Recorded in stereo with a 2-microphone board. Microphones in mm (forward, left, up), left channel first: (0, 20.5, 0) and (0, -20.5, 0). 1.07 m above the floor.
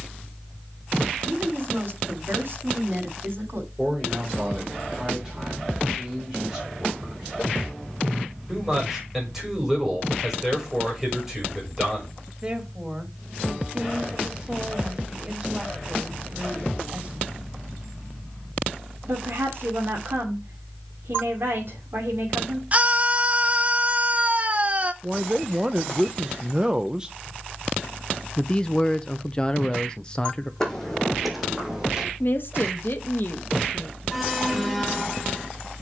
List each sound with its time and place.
1.2 s a woman speaking: 60° right (ahead or behind), 2.5 m
3.8 s a man speaking: 15° right (ahead or behind), 4 m
8.5 s a man speaking: 10° right (ahead or behind), 5.5 m
12.4 s a woman speaking: 25° right (ahead or behind), 2 m
19.1 s a woman speaking: 70° right (ahead or behind), 2.5 m
22.7 s a scream: 35° right (ahead or behind), 0.7 m
25.0 s a man speaking: 20° right (ahead or behind), 0.5 m
28.4 s a man speaking: 20° left (ahead or behind), 0.6 m
30.6 s footsteps: 15° left (ahead or behind), 3.5 m; by 32.1 s 20° right (ahead or behind), 3.5 m
32.2 s a woman speaking: 55° left (ahead or behind), 1.2 m
34.1 s an alarm: centre (ahead or behind), 2.5 m